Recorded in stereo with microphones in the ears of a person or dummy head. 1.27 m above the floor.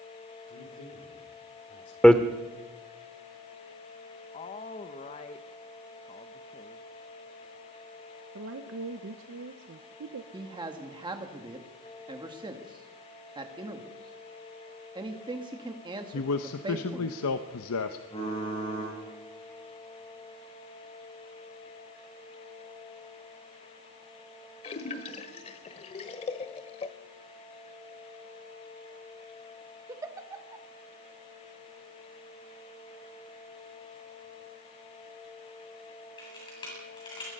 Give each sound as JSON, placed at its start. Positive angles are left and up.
{"t": 0.5, "sound": "a man speaking", "side_deg": 75, "distance_m": 5.0}
{"t": 2.0, "sound": "hammering", "side_deg": 5, "distance_m": 1.0}
{"t": 4.3, "sound": "a woman speaking", "side_deg": 30, "distance_m": 0.9}
{"t": 8.3, "sound": "a woman speaking", "side_deg": -65, "distance_m": 1.1}
{"t": 10.3, "sound": "a man speaking", "side_deg": -20, "distance_m": 2.0}
{"t": 16.1, "sound": "a man speaking", "side_deg": 75, "distance_m": 1.0}
{"t": 18.1, "sound": "typing on a keyboard", "side_deg": 20, "distance_m": 9.0}
{"t": 24.6, "sound": "a splash", "side_deg": 30, "distance_m": 1.1}
{"t": 29.9, "sound": "a giggle", "side_deg": -15, "distance_m": 1.2}
{"t": 36.2, "sound": "a camera shutter", "side_deg": 20, "distance_m": 9.0}